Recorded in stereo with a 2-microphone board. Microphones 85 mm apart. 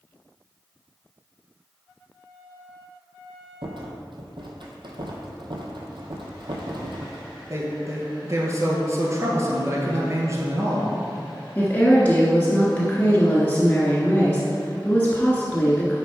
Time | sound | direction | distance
3.6 | a rattle | 70° right (ahead or behind) | 1.2 m
7.5 | a man speaking | 35° right (ahead or behind) | 1.9 m
11.6 | a woman speaking | 20° left (ahead or behind) | 1.3 m